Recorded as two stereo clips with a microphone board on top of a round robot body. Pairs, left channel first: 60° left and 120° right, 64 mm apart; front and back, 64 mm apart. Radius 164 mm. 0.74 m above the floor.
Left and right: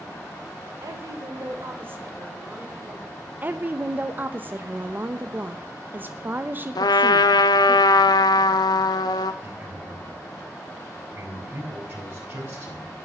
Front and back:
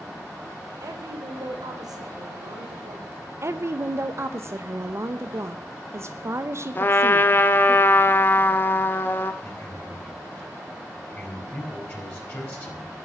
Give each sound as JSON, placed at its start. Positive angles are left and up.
{"t": 0.8, "sound": "a woman speaking", "azimuth_deg": -150, "distance_m": 4.0}
{"t": 3.4, "sound": "a woman speaking", "azimuth_deg": -165, "distance_m": 1.1}
{"t": 6.8, "sound": "a trumpet", "azimuth_deg": 60, "distance_m": 0.9}
{"t": 9.4, "sound": "a man speaking", "azimuth_deg": -60, "distance_m": 5.0}